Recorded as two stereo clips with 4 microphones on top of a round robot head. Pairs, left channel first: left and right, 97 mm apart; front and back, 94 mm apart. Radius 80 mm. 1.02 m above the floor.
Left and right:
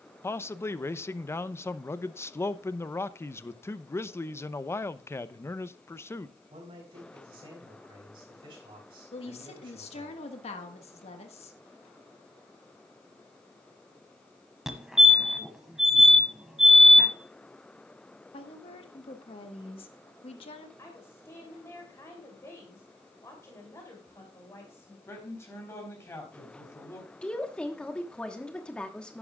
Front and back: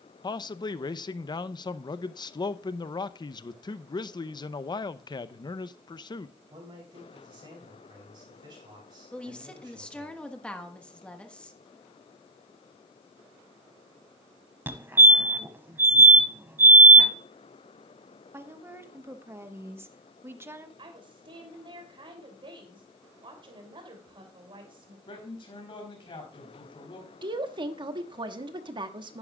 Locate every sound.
0.2 s a man speaking: 30° left, 0.6 m
6.5 s a man speaking: 130° right, 3.5 m
9.1 s a woman speaking: 80° left, 1.5 m
14.7 s a fire alarm: 170° right, 1.2 m
18.3 s a woman speaking: 120° left, 1.2 m
20.8 s a woman speaking: 155° left, 3 m
25.1 s a man speaking: 30° left, 4 m
27.2 s a woman speaking: 170° left, 1.1 m